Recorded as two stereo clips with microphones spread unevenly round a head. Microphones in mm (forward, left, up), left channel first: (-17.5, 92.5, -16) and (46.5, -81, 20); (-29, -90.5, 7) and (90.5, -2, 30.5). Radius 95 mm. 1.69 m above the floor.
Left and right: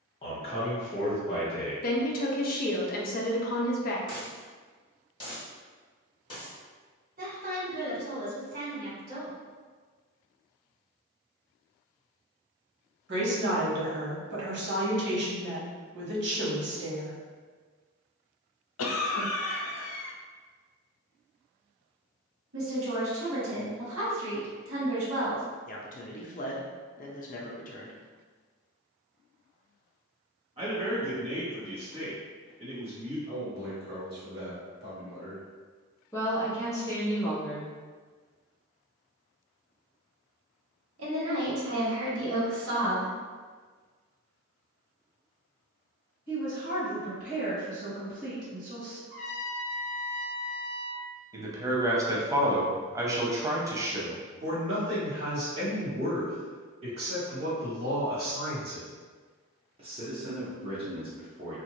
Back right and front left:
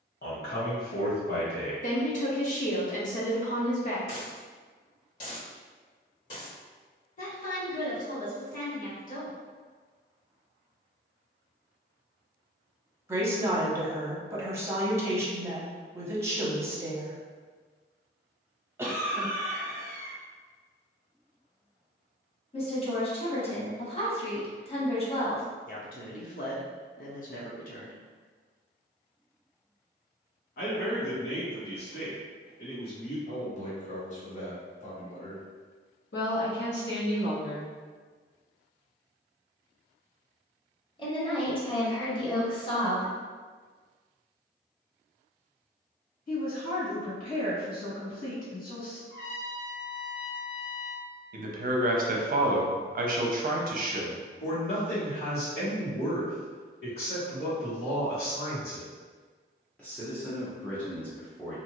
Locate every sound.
0.2 s a man speaking: 175° left, 1.4 m
1.8 s a woman speaking: 160° left, 0.5 m
4.1 s a dropped coin: straight behind, 1.6 m
7.2 s a woman speaking: 115° right, 1.8 m
13.1 s a woman speaking: 35° right, 1.1 m
18.8 s a cough: 110° left, 0.5 m
22.5 s a woman speaking: 95° right, 1.4 m
25.7 s a man speaking: 165° left, 0.6 m
30.6 s a man speaking: 130° right, 1.1 m
33.3 s a man speaking: 105° right, 1.2 m
36.1 s a woman speaking: 170° right, 0.8 m
41.0 s a woman speaking: 85° right, 1.3 m
46.3 s a woman speaking: 115° right, 1.8 m
49.1 s a trumpet: 170° left, 0.5 m
51.3 s a man speaking: 5° left, 0.7 m
54.4 s a man speaking: 130° right, 1.3 m
59.8 s a man speaking: 55° right, 0.7 m